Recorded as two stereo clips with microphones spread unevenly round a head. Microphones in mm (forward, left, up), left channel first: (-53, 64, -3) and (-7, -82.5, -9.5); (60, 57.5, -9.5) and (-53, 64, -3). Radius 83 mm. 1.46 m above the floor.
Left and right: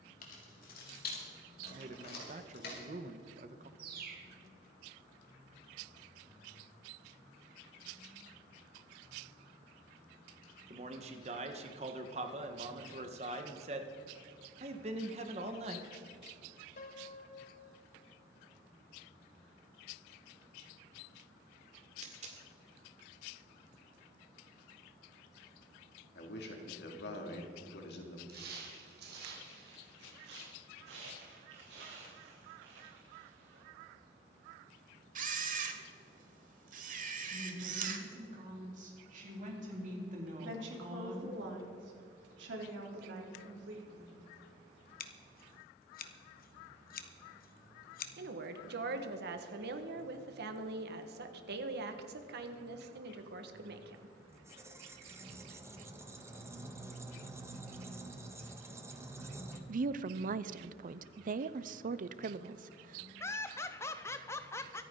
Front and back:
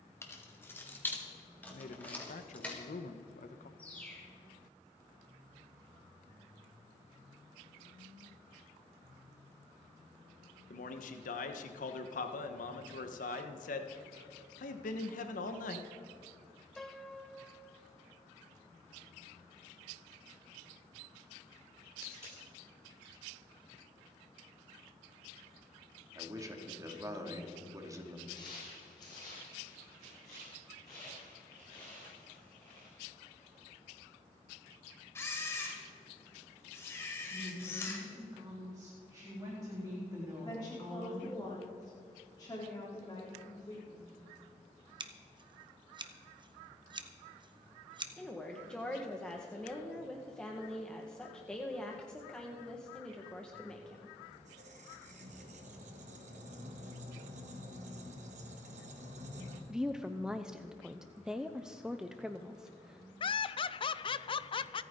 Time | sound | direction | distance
0.2 | keys jangling | 65° left | 2 m
1.7 | a man speaking | 25° right | 0.9 m
3.8 | a bird | 85° right | 1.7 m
10.7 | a man speaking | 15° right | 1.3 m
16.8 | a piano | 85° left | 0.9 m
22.0 | a dropped coin | 115° right | 2.0 m
26.1 | a man speaking | 115° left | 2.5 m
28.3 | footsteps | 60° right | 3 m
35.1 | a camera shutter | 75° right | 1.6 m
37.3 | a woman speaking | 110° right | 3.5 m
40.4 | a woman speaking | 75° right | 3.5 m
45.0 | scissors | 130° left | 1.1 m
48.2 | a woman speaking | 90° right | 1.5 m
54.3 | a squeak | 145° right | 1.3 m
59.7 | a woman speaking | 95° right | 0.6 m
63.2 | laughter | 30° left | 0.7 m